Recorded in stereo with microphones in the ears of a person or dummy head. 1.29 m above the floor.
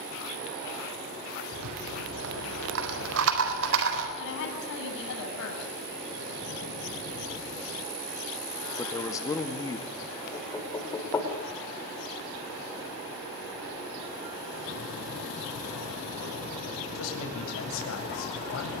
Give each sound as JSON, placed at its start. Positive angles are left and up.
{"t": 1.5, "sound": "a rattle", "side_deg": -70, "distance_m": 3.5}
{"t": 4.2, "sound": "a woman speaking", "side_deg": 70, "distance_m": 9.0}
{"t": 8.8, "sound": "a man speaking", "side_deg": 20, "distance_m": 2.5}
{"t": 10.3, "sound": "knocking", "side_deg": 20, "distance_m": 5.0}
{"t": 16.9, "sound": "a man speaking", "side_deg": 80, "distance_m": 7.5}